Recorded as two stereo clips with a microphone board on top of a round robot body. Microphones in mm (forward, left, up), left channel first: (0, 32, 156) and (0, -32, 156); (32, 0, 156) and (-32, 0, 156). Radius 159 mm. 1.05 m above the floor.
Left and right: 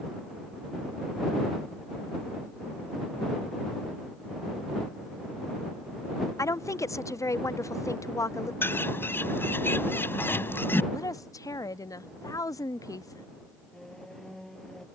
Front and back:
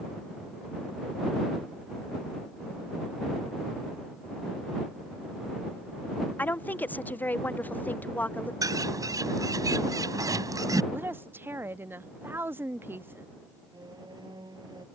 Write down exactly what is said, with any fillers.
I don't think it's such a very wonderful thing to walk a little... Let us tear it in a thousand pieces.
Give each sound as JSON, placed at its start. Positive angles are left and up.
{"t": 6.4, "sound": "a woman speaking", "azimuth_deg": 60}
{"t": 8.6, "sound": "a bird", "azimuth_deg": 150}
{"t": 10.9, "sound": "a woman speaking", "azimuth_deg": 125}
{"t": 13.7, "sound": "a squeak", "azimuth_deg": 175}